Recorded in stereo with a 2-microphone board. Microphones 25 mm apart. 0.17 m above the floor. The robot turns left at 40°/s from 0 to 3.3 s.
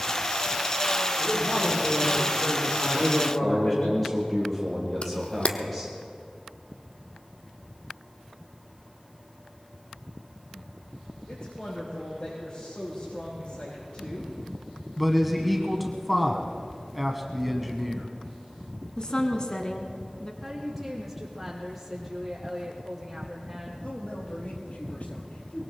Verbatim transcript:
I was once so beautiful and yet so helpless. It's wonderful that you're so strongly psychic too. But is he equal to five? Asked the engineer. The sun was setting. How do you do, Mister Flanders? Said Julia Elliott, holding out her hand. Oh, Melbourne, she burst out.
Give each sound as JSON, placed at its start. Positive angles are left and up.
{"t": 1.2, "sound": "a man speaking", "azimuth_deg": -160, "distance_m": 8.0}
{"t": 2.9, "sound": "a man speaking", "side_deg": -5, "distance_m": 4.0}
{"t": 5.0, "sound": "a camera shutter", "side_deg": 55, "distance_m": 0.9}
{"t": 11.3, "sound": "a woman speaking", "side_deg": 50, "distance_m": 7.5}
{"t": 15.0, "sound": "a man speaking", "side_deg": 0, "distance_m": 1.3}
{"t": 19.0, "sound": "a woman speaking", "side_deg": 40, "distance_m": 1.3}
{"t": 20.4, "sound": "a woman speaking", "side_deg": -5, "distance_m": 4.0}
{"t": 23.8, "sound": "a man speaking", "side_deg": 75, "distance_m": 4.0}